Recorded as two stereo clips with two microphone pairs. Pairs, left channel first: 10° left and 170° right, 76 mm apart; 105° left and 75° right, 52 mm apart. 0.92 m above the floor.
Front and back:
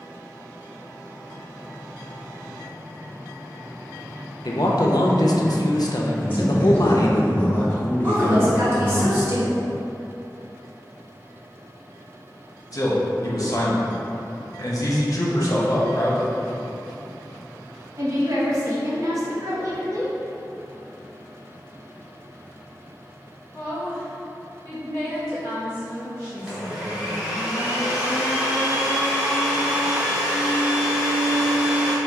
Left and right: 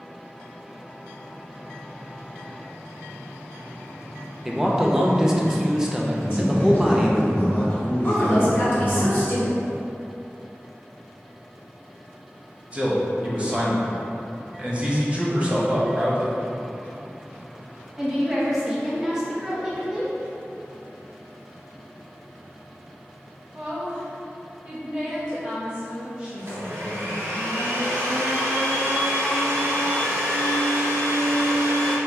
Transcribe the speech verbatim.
They walked a long distance through the stomach and sent the whole body over the world. Both of those got to be so stupid. Still, he was silent, and Zizi drew herself up proudly. Have you ever seen him? Asked the girl eagerly. Oh, it made it honestly, she said.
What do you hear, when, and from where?
4.5 s a man speaking: 10° left, 0.5 m
6.2 s a man speaking: 70° left, 1.0 m
8.0 s a woman speaking: 140° left, 1.5 m
12.7 s a man speaking: 10° right, 0.7 m
18.0 s a woman speaking: 155° right, 0.9 m
23.5 s a woman speaking: 145° right, 1.7 m
26.4 s a blender: 90° right, 0.8 m